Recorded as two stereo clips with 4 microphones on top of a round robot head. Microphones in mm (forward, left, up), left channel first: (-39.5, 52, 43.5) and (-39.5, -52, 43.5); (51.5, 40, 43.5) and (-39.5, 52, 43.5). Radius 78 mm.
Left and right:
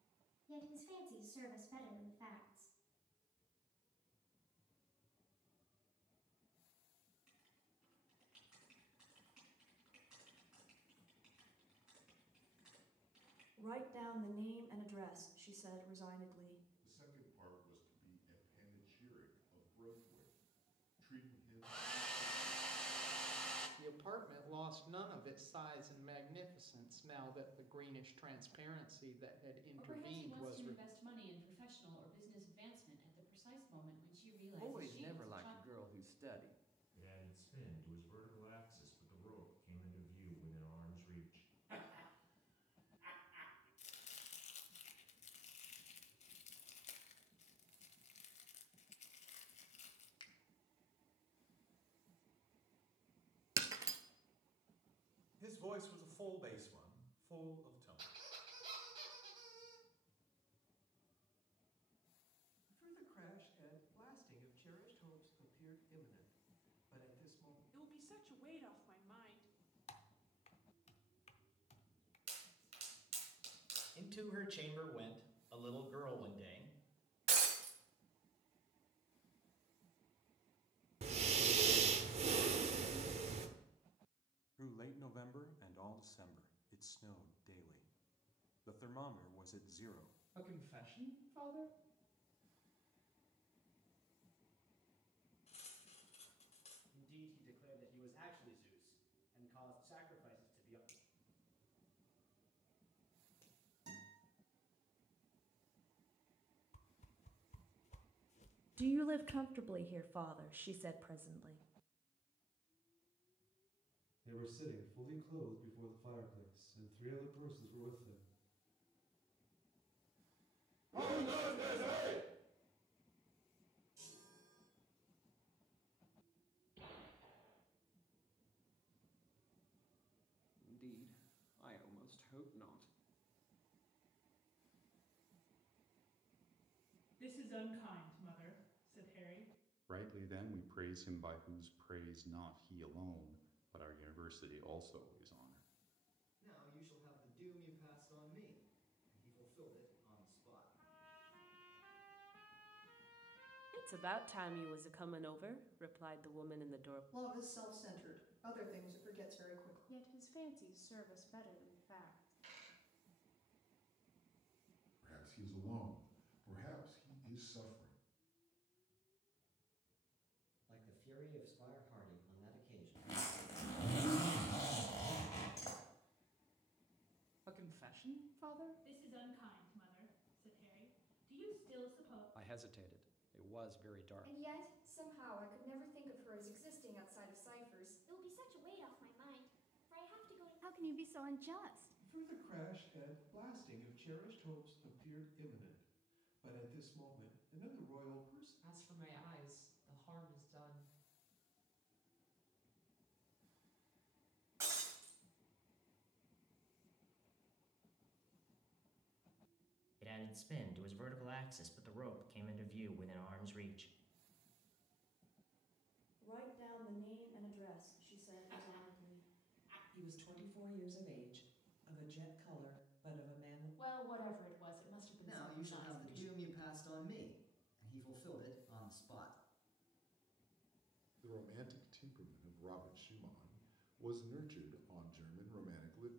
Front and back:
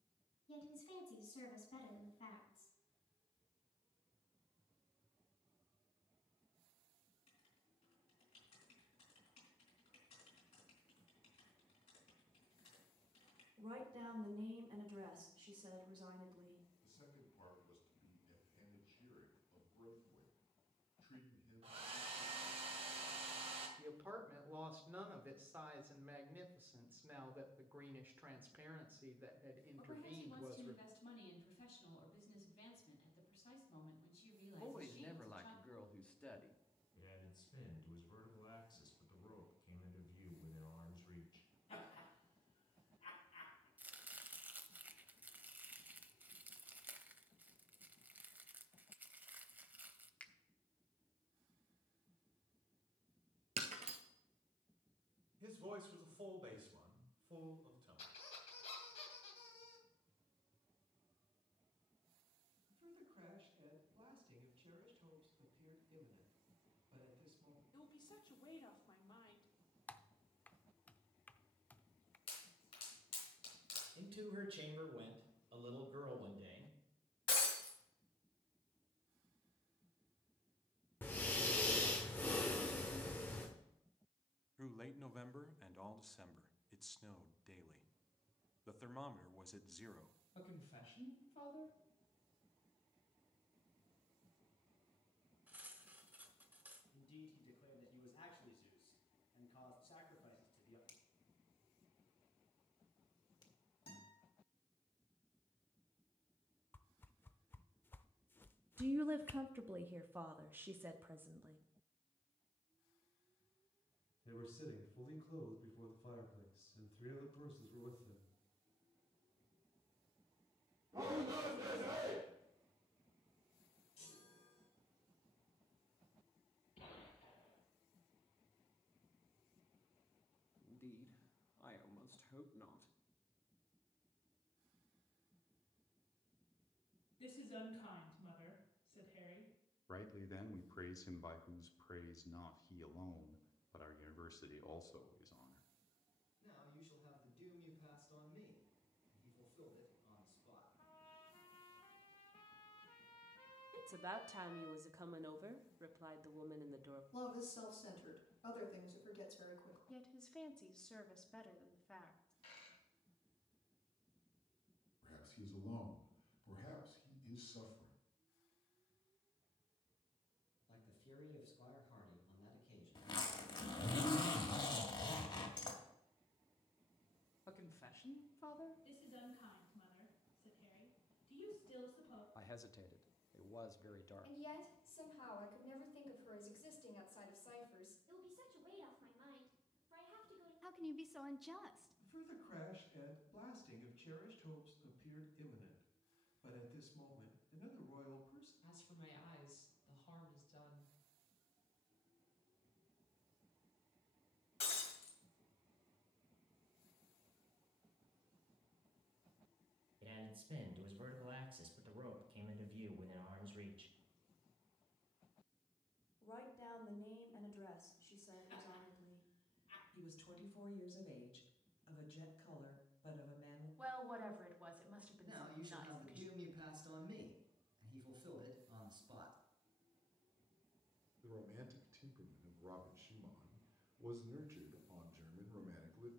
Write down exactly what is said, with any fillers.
Yet his fancies serve us better than the facts. Write down the name and address, she said resignedly. The second part was to be a panegyric of Braithwaite, treating him. The apartment lost none of its size and magnificence now that the greenish transparency that had intervened was... Or perhaps he wants to invest money in professional or business advancement at the precise moment when she realized Boys she never liked a girl who studied. He added spin to his vertical axis, but the rope came into view within arm's reach. His voice was a full bass one, full of tone. Through the crash and blasting of cherished hopes appeared imminent, but at this moment... It will be such a weight off my mind. Into her chamber went a little girl one day. Through late November and all December, it snowed daily. The thermometer was at zero. A confession, Father? Indeed, he declared that he was actually Zeus, and caused sacrifices to be offered. Do you live comfortably here, Father? She said presently. They were sitting fully clothed before the fireplace, and three other persons were with them. Indeed, I almost hope not. This is unkind, Mother, said Harry. Rightly then we praise him by whose praise not he alone, but our university also is honored. Now you shall have the doom you passed on me. He fulfilled it on the spot. It's about time he was a-comin' over, replied the woman in the door. Love is self-centered. Other things it forgets very quickly. Yet his fancies serve us better than the facts. Perhaps he is alone. Perhaps he is suffering. Like the fury of Squire Harding on that occasion. A confession, Father? This is unkind, Mother, said Harry. Do you still suppose... I hesitated. It was very dark. And yet, somehow, I could never think of her as existing outside of ciphers. It will be such a weight off my mind, for I have to go in... How can you be so unjust? Through the crash and blasting of cherished hopes appeared imminent. But at this moment, another royal person... As for my eyes, the harm is done. It added spin to his vertical axis, but the rope came into view within arm's reach. Write down the name and address, she said resignedly. He was twenty-four years of age, of a jet color, but of a man... Well, whatever it was, it must have been... Now you shall have the doom you passed on me, and he fulfilled it on the spot. The romantic temperament of Robert Schumann was nurtured on German romantic literature.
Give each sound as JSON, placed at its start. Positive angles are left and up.
{"t": 0.5, "sound": "a woman speaking", "azimuth_deg": -20, "distance_m": 6.0}
{"t": 7.3, "sound": "writing", "azimuth_deg": -5, "distance_m": 4.0}
{"t": 13.6, "sound": "a woman speaking", "azimuth_deg": -150, "distance_m": 2.5}
{"t": 16.8, "sound": "a man speaking", "azimuth_deg": -35, "distance_m": 4.5}
{"t": 21.6, "sound": "a hair dryer", "azimuth_deg": 175, "distance_m": 2.0}
{"t": 23.8, "sound": "a woman speaking", "azimuth_deg": -120, "distance_m": 1.4}
{"t": 29.8, "sound": "a woman speaking", "azimuth_deg": -30, "distance_m": 4.0}
{"t": 34.5, "sound": "a woman speaking", "azimuth_deg": -70, "distance_m": 1.1}
{"t": 37.0, "sound": "a man speaking", "azimuth_deg": 30, "distance_m": 3.0}
{"t": 41.7, "sound": "laughter", "azimuth_deg": -15, "distance_m": 5.5}
{"t": 43.8, "sound": "chopping", "azimuth_deg": 100, "distance_m": 0.7}
{"t": 50.2, "sound": "a finger snap", "azimuth_deg": 65, "distance_m": 1.1}
{"t": 53.6, "sound": "breaking glass", "azimuth_deg": -145, "distance_m": 1.2}
{"t": 55.4, "sound": "a man speaking", "azimuth_deg": -150, "distance_m": 3.5}
{"t": 58.0, "sound": "a squeak", "azimuth_deg": -35, "distance_m": 2.5}
{"t": 62.7, "sound": "a man speaking", "azimuth_deg": 155, "distance_m": 3.0}
{"t": 67.7, "sound": "a woman speaking", "azimuth_deg": 0, "distance_m": 1.8}
{"t": 69.9, "sound": "typing on a keyboard", "azimuth_deg": 65, "distance_m": 0.6}
{"t": 72.3, "sound": "a pop", "azimuth_deg": -50, "distance_m": 3.5}
{"t": 74.0, "sound": "a man speaking", "azimuth_deg": -175, "distance_m": 3.0}
{"t": 77.3, "sound": "breaking glass", "azimuth_deg": -50, "distance_m": 2.5}
{"t": 81.0, "sound": "breathing", "azimuth_deg": -80, "distance_m": 1.2}
{"t": 84.6, "sound": "a man speaking", "azimuth_deg": 80, "distance_m": 0.8}
{"t": 90.3, "sound": "a woman speaking", "azimuth_deg": -20, "distance_m": 3.5}
{"t": 95.5, "sound": "cutlery clinking", "azimuth_deg": 100, "distance_m": 1.6}
{"t": 96.9, "sound": "a man speaking", "azimuth_deg": 0, "distance_m": 5.5}
{"t": 100.9, "sound": "a finger snap", "azimuth_deg": 25, "distance_m": 1.7}
{"t": 103.9, "sound": "a guitar", "azimuth_deg": -35, "distance_m": 4.0}
{"t": 106.7, "sound": "a whoosh", "azimuth_deg": 60, "distance_m": 0.5}
{"t": 108.8, "sound": "a woman speaking", "azimuth_deg": -145, "distance_m": 0.7}
{"t": 114.2, "sound": "a man speaking", "azimuth_deg": -40, "distance_m": 4.0}
{"t": 120.9, "sound": "a shout", "azimuth_deg": -140, "distance_m": 1.1}
{"t": 124.0, "sound": "a chime", "azimuth_deg": -25, "distance_m": 4.0}
{"t": 126.8, "sound": "a gunshot", "azimuth_deg": -20, "distance_m": 6.0}
{"t": 130.6, "sound": "a man speaking", "azimuth_deg": 25, "distance_m": 1.2}
{"t": 137.2, "sound": "a woman speaking", "azimuth_deg": 5, "distance_m": 5.5}
{"t": 139.9, "sound": "a man speaking", "azimuth_deg": -50, "distance_m": 0.9}
{"t": 146.4, "sound": "a man speaking", "azimuth_deg": -5, "distance_m": 6.5}
{"t": 150.8, "sound": "a trumpet", "azimuth_deg": -15, "distance_m": 2.0}
{"t": 153.7, "sound": "a woman speaking", "azimuth_deg": -155, "distance_m": 0.8}
{"t": 157.1, "sound": "a woman speaking", "azimuth_deg": -10, "distance_m": 4.0}
{"t": 159.9, "sound": "a woman speaking", "azimuth_deg": 70, "distance_m": 1.1}
{"t": 162.4, "sound": "a dropped coin", "azimuth_deg": -50, "distance_m": 2.0}
{"t": 165.0, "sound": "a man speaking", "azimuth_deg": -5, "distance_m": 4.0}
{"t": 170.7, "sound": "a man speaking", "azimuth_deg": -15, "distance_m": 4.5}
{"t": 172.9, "sound": "a zipper", "azimuth_deg": 25, "distance_m": 2.0}
{"t": 177.5, "sound": "a woman speaking", "azimuth_deg": -45, "distance_m": 1.1}
{"t": 178.8, "sound": "a woman speaking", "azimuth_deg": 0, "distance_m": 6.0}
{"t": 182.3, "sound": "a man speaking", "azimuth_deg": 0, "distance_m": 0.7}
{"t": 184.2, "sound": "a woman speaking", "azimuth_deg": -25, "distance_m": 3.0}
{"t": 188.1, "sound": "a woman speaking", "azimuth_deg": -145, "distance_m": 2.0}
{"t": 190.6, "sound": "a woman speaking", "azimuth_deg": -105, "distance_m": 0.6}
{"t": 192.0, "sound": "a man speaking", "azimuth_deg": -35, "distance_m": 4.0}
{"t": 198.6, "sound": "a woman speaking", "azimuth_deg": -20, "distance_m": 4.0}
{"t": 204.6, "sound": "breaking glass", "azimuth_deg": -20, "distance_m": 2.0}
{"t": 210.0, "sound": "a man speaking", "azimuth_deg": 180, "distance_m": 2.5}
{"t": 216.2, "sound": "a woman speaking", "azimuth_deg": 30, "distance_m": 2.0}
{"t": 218.3, "sound": "laughter", "azimuth_deg": -20, "distance_m": 5.5}
{"t": 219.9, "sound": "a woman speaking", "azimuth_deg": -40, "distance_m": 3.5}
{"t": 223.8, "sound": "a woman speaking", "azimuth_deg": 100, "distance_m": 2.0}
{"t": 225.2, "sound": "a man speaking", "azimuth_deg": 140, "distance_m": 3.5}
{"t": 231.2, "sound": "a man speaking", "azimuth_deg": -130, "distance_m": 1.7}